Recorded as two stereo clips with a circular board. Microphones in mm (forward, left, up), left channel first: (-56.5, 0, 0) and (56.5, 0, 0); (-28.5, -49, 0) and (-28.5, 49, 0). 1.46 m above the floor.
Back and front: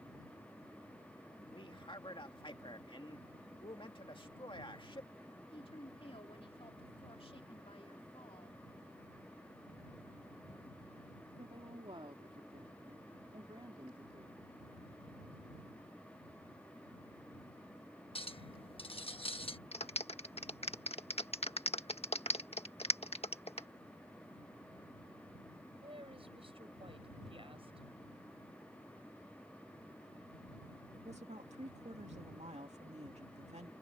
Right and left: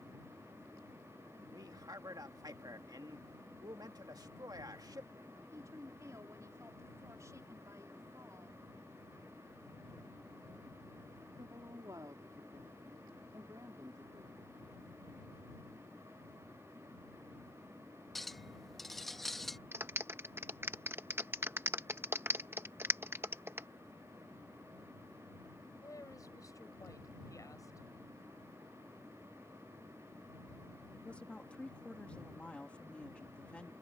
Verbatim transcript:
We harbored a Viper in who meant to destroy our ship. He turned pale when he felt the floor shaken by your fall. The whole wild people and Brandon's a good. Where is Mister White? He asked. It was about three quarters of a mile from the edge of the fence.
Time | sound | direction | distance
1.5 | a man speaking | 140° left | ?
5.5 | a woman speaking | 150° left | ?
11.4 | a woman speaking | 40° left | ?
18.1 | a clink | 175° right | ?
19.7 | a clap | 155° left | ?
25.8 | a woman speaking | 35° right | ?
30.9 | a woman speaking | 15° right | ?